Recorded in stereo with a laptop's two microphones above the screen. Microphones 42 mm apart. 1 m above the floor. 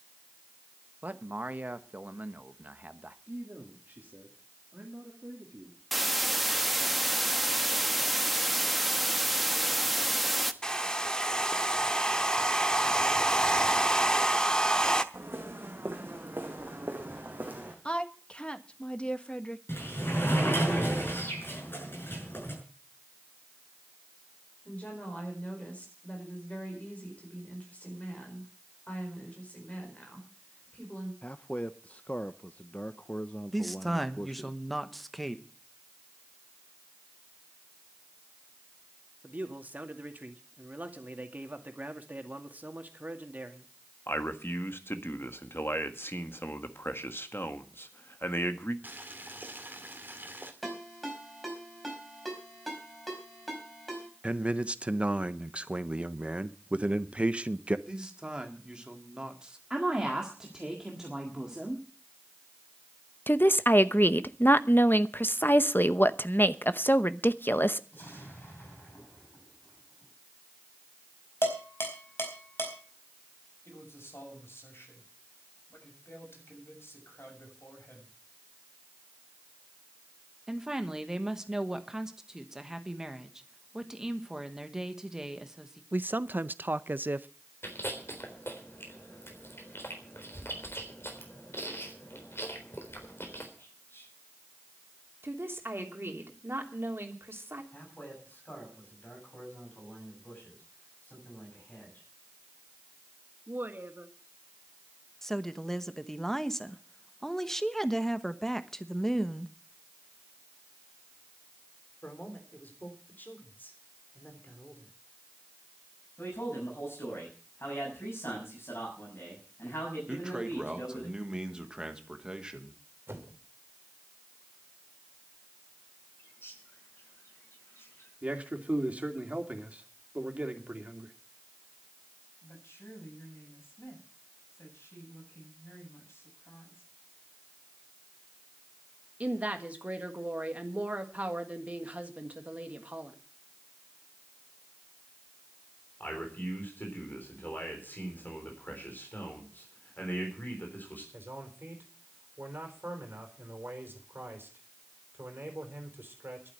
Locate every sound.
1.0 s a man speaking: 45° right (ahead or behind), 1.0 m
3.3 s a man speaking: 55° right (ahead or behind), 2.5 m
5.9 s a hiss: centre (ahead or behind), 1.3 m
10.6 s a hair dryer: 20° left (ahead or behind), 0.7 m
15.1 s footsteps: 70° right (ahead or behind), 3 m; by 17.8 s 45° right (ahead or behind), 3 m
17.9 s a woman speaking: 30° left (ahead or behind), 1.5 m
19.7 s a sliding door: 65° left (ahead or behind), 6.5 m
24.6 s a woman speaking: 35° left (ahead or behind), 4.5 m
31.2 s a man speaking: 40° left (ahead or behind), 0.7 m
33.5 s a man speaking: centre (ahead or behind), 0.9 m
39.2 s a man speaking: 45° right (ahead or behind), 2 m
44.1 s a man speaking: 70° left (ahead or behind), 1.5 m
48.8 s boiling: 55° right (ahead or behind), 2 m
50.6 s a ringtone: centre (ahead or behind), 4.5 m
54.2 s a man speaking: 30° right (ahead or behind), 0.9 m
57.9 s a man speaking: 25° right (ahead or behind), 1.7 m
59.7 s a woman speaking: 15° right (ahead or behind), 1.8 m
63.3 s a woman speaking: 60° left (ahead or behind), 0.8 m
67.9 s an explosion: 60° left (ahead or behind), 8.5 m
71.4 s dishes clattering: 80° left, 4.5 m
73.7 s a man speaking: 85° left, 7 m
80.5 s a woman speaking: 15° right (ahead or behind), 1.1 m
85.9 s a man speaking: 55° right (ahead or behind), 0.6 m
87.6 s chewing: 80° left, 3.5 m
93.6 s whispering: 70° left (ahead or behind), 5 m
95.2 s a woman speaking: 75° right (ahead or behind), 3 m
97.7 s a man speaking: 50° left (ahead or behind), 8.5 m
103.5 s a woman speaking: 60° right (ahead or behind), 1.3 m
105.2 s a woman speaking: 10° left (ahead or behind), 1.1 m
112.0 s a man speaking: 50° left (ahead or behind), 3.5 m
116.2 s a man speaking: 85° left, 6.5 m
120.1 s a man speaking: 25° right (ahead or behind), 1.4 m
123.1 s a whoosh: 85° right, 3 m
126.2 s a bird: 75° left (ahead or behind), 5 m
128.2 s a man speaking: 35° right (ahead or behind), 3 m
132.4 s a woman speaking: 80° left, 7.5 m
139.2 s a woman speaking: 40° right (ahead or behind), 1.6 m
146.0 s a man speaking: 50° left (ahead or behind), 3.5 m
151.1 s a man speaking: 65° right (ahead or behind), 4 m